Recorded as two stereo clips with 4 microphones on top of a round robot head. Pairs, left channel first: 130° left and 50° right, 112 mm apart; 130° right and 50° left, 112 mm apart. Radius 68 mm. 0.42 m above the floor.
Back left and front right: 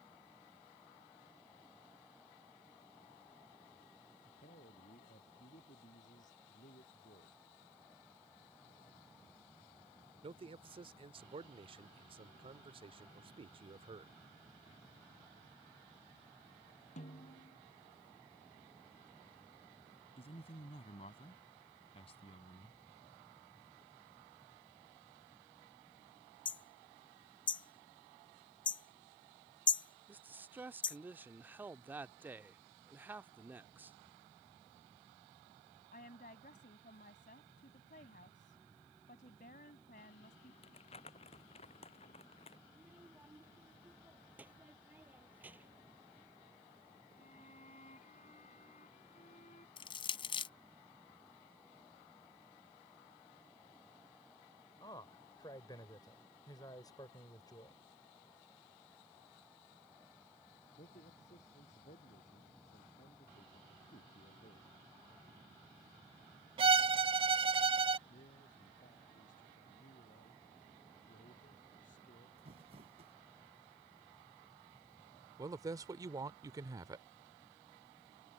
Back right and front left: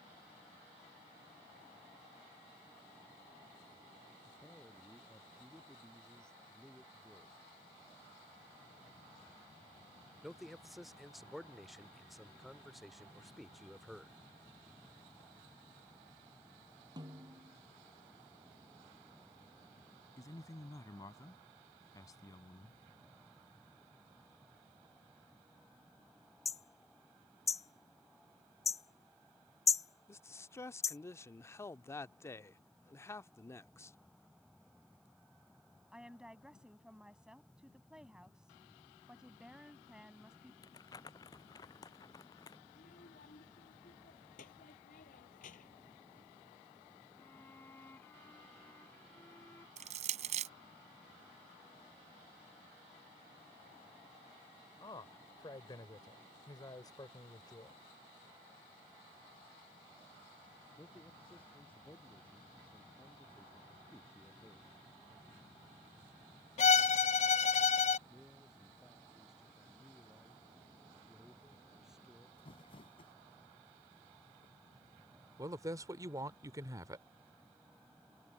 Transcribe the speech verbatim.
Parody of Euripides' Lyric Verse. Note the emphasis and subordination in some conversation or speech you have heard. Is anything the matter, Martha? Asked the young woman. His distressed condition held that day and half the next. I am digressing from myself to the playhouse, but a barren plan must be... Ah, cried Benedetto, his eyes sparkling with joy. With the emphasis on subordination and conversation of speech you have heard. Meals and factories took a new life, labor, skill. Well, if that's what you want, you can have it.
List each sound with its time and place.
4.2 s a man speaking: 150° left; by 7.4 s 145° left
10.2 s a man speaking: 40° right
17.0 s a snare drum: 105° left
20.2 s a man speaking: 170° left
26.4 s hammering: 170° left
30.1 s a man speaking: 100° right
35.9 s a woman speaking: 135° left
40.6 s crumpling: 170° left
42.7 s a child speaking: 125° right
47.1 s a violin: 155° left
49.8 s crushing: 80° left
54.8 s a man speaking: straight behind
60.8 s a man speaking: 155° left
66.6 s a violin: 100° right
68.1 s a man speaking: 135° left
72.4 s crumpling: 90° right
75.4 s a woman speaking: straight ahead